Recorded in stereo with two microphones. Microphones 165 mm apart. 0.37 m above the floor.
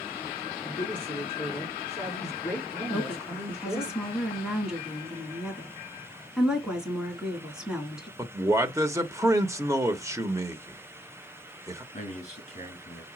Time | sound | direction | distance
0.6 | a woman speaking | 10° left (ahead or behind) | 4.5 m
2.9 | a woman speaking | 5° right (ahead or behind) | 3.5 m
8.2 | a man speaking | 15° right (ahead or behind) | 0.8 m
11.9 | a man speaking | 40° left (ahead or behind) | 4 m